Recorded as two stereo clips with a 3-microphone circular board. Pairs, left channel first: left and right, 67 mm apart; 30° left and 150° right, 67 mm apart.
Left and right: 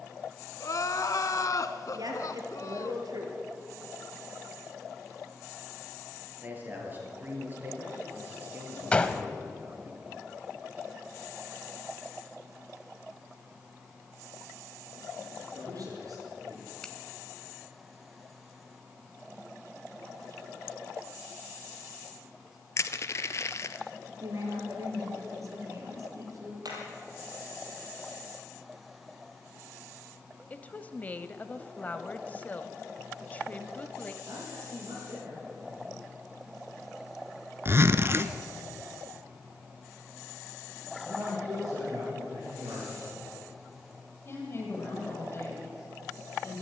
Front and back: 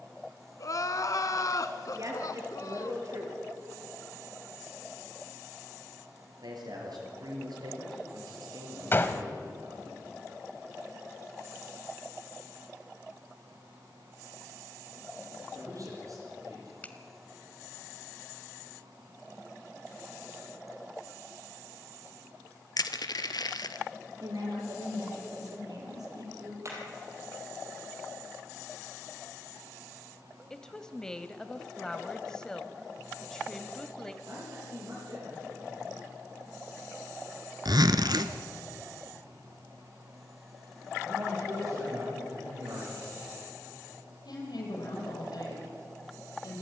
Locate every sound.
0.6 s crying: 60° left, 1.1 m
1.9 s a woman speaking: 115° right, 4.5 m
6.4 s a man speaking: 150° right, 5.5 m
8.9 s a gunshot: 30° left, 1.1 m
15.4 s a man speaking: 115° right, 8.5 m
16.8 s a finger snap: 20° left, 1.4 m
22.8 s crushing: 45° left, 0.9 m
24.2 s a woman speaking: 130° right, 6.5 m
26.6 s hammering: 110° right, 5.5 m
30.5 s a woman speaking: 95° left, 1.0 m
34.2 s a man speaking: 135° right, 6 m
37.6 s a zipper: 145° right, 0.9 m
41.0 s a man speaking: 135° right, 8.5 m
44.2 s a woman speaking: 35° left, 6.5 m